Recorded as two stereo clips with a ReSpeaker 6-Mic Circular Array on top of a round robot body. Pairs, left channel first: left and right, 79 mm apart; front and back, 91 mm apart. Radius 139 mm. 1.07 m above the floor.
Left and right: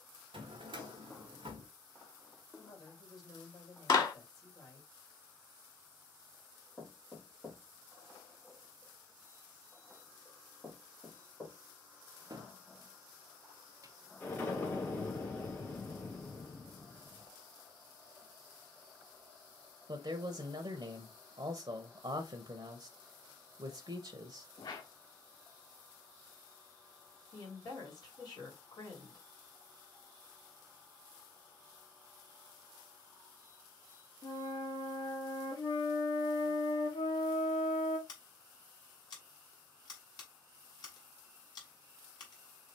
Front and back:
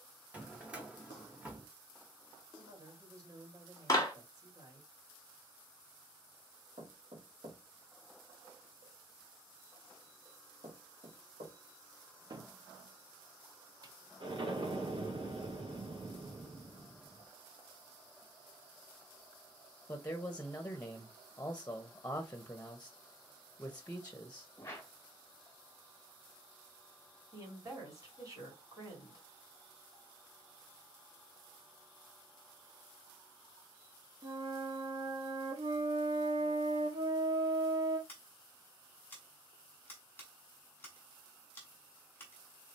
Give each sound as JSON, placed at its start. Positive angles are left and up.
{"t": 0.3, "sound": "a drawer", "azimuth_deg": -100, "distance_m": 0.8}
{"t": 2.6, "sound": "a woman speaking", "azimuth_deg": 130, "distance_m": 2.5}
{"t": 3.9, "sound": "a clap", "azimuth_deg": 55, "distance_m": 1.3}
{"t": 6.8, "sound": "knocking", "azimuth_deg": 175, "distance_m": 2.0}
{"t": 12.3, "sound": "a cupboard door", "azimuth_deg": -135, "distance_m": 0.6}
{"t": 14.2, "sound": "an explosion", "azimuth_deg": 160, "distance_m": 1.6}
{"t": 19.9, "sound": "a man speaking", "azimuth_deg": -70, "distance_m": 0.7}
{"t": 24.6, "sound": "a whoosh", "azimuth_deg": 60, "distance_m": 1.6}
{"t": 27.3, "sound": "a woman speaking", "azimuth_deg": 130, "distance_m": 2.5}
{"t": 34.2, "sound": "a flute", "azimuth_deg": 135, "distance_m": 1.0}
{"t": 38.1, "sound": "scissors", "azimuth_deg": 65, "distance_m": 0.6}